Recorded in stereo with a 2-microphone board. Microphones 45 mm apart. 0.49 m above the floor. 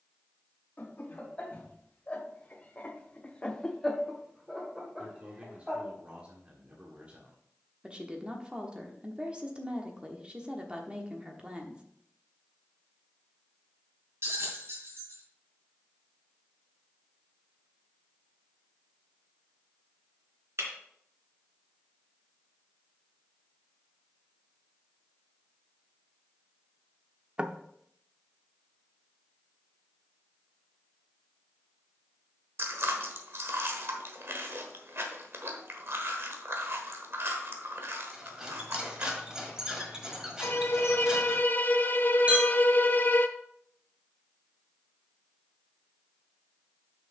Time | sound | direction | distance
0.8 | laughter | 30° left (ahead or behind) | 3 m
5.0 | a man speaking | 25° right (ahead or behind) | 1.6 m
7.8 | a woman speaking | 20° right (ahead or behind) | 1.1 m
14.2 | a bell | 60° right (ahead or behind) | 4 m
20.6 | breaking glass | 65° right (ahead or behind) | 3 m
27.4 | knocking | 20° right (ahead or behind) | 0.6 m
32.6 | chewing | 55° right (ahead or behind) | 1.2 m
38.1 | cutlery clinking | 15° right (ahead or behind) | 1.7 m
40.4 | a violin | 45° left (ahead or behind) | 0.5 m
42.3 | a clink | 25° right (ahead or behind) | 2.5 m